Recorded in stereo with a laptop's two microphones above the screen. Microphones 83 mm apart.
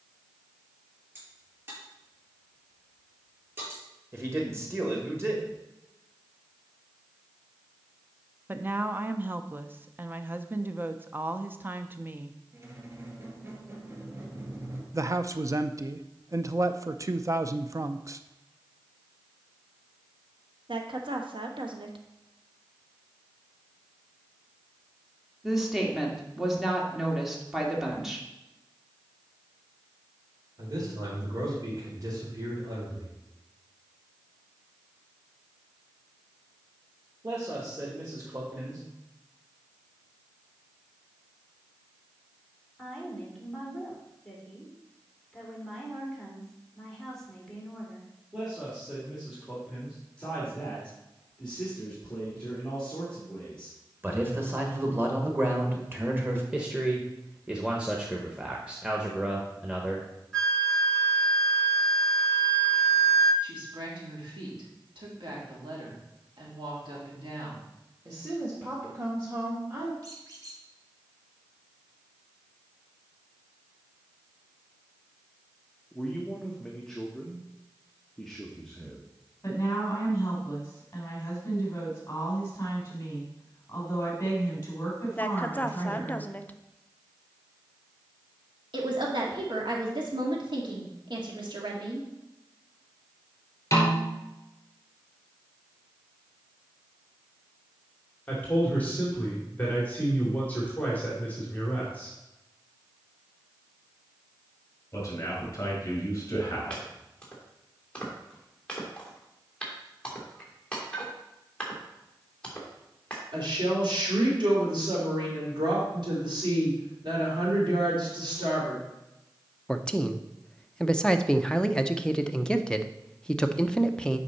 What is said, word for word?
If he didn't steal it, who did? But now I am helpless, and my husband devotes all his time to me. The house was empty, and to let for two thousand francs. That cuts us out, doesn't it? This statement was not noticed by the bench. And this time the grosbeak had disappeared utterly. Bless us, said Missus Cluckpins. I am making my will, said he, that when my hour comes, my house may be in order. Bless us, said Missus Cluckpins. Besides that, the sisters plagued her in all sorts of ways. But if the sight of the blood on the ground turned her... History is one such group of facts. Algebra, another. She sprang to her feet, took back the letter, and walked up and down. As soon as Papa comes home, I'm... Were you one of many children? He shook his head. But now I am helpless, and my husband devotes all his time to me, although I beg him to work the farm. That cuts us out, doesn't it? It was of that paper I was this moment thinking, answered Mister Redmain. I told her simply that I'd seen you once or twice at Missus Murat's. What an appetite you used to have. A shell shrieked over the submarine and dropped into the sea not a hundred yards to starboard. fourteen. And besides being highly educated and gifted, he took infinite pains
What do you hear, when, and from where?
1.1 s a crack: 25° right (ahead or behind), 5 m
4.1 s a man speaking: 30° right (ahead or behind), 1.5 m
8.5 s a woman speaking: 25° right (ahead or behind), 0.6 m
12.5 s a squeak: 30° right (ahead or behind), 2 m
14.9 s a man speaking: 40° right (ahead or behind), 0.5 m
20.7 s a woman speaking: 80° right, 1.0 m
25.4 s a woman speaking: 5° right (ahead or behind), 2 m
30.6 s a man speaking: 50° right (ahead or behind), 4 m
37.2 s a man speaking: 45° right (ahead or behind), 1.7 m
42.8 s a woman speaking: 5° left (ahead or behind), 3.5 m
48.3 s a man speaking: 5° right (ahead or behind), 3 m
50.2 s a man speaking: 15° left (ahead or behind), 3 m
54.0 s a man speaking: 25° right (ahead or behind), 1.3 m
56.5 s a man speaking: 10° right (ahead or behind), 0.7 m
60.3 s a flute: 10° left (ahead or behind), 1.9 m
63.4 s a woman speaking: 80° right, 3 m
68.0 s a woman speaking: 45° right (ahead or behind), 1.5 m
70.0 s a squeak: 50° right (ahead or behind), 1.7 m
75.9 s a man speaking: 5° left (ahead or behind), 1.1 m
79.4 s a woman speaking: 30° left (ahead or behind), 3.5 m
85.2 s a woman speaking: 20° left (ahead or behind), 0.6 m
88.7 s a woman speaking: 70° right (ahead or behind), 2 m
93.7 s a snare drum: 40° left (ahead or behind), 4 m
98.3 s a man speaking: 20° left (ahead or behind), 2.5 m
104.9 s a man speaking: 35° left (ahead or behind), 5 m
106.7 s chopping: 15° left (ahead or behind), 3 m
113.3 s a woman speaking: 70° right (ahead or behind), 3 m
119.7 s a man speaking: 10° left (ahead or behind), 0.7 m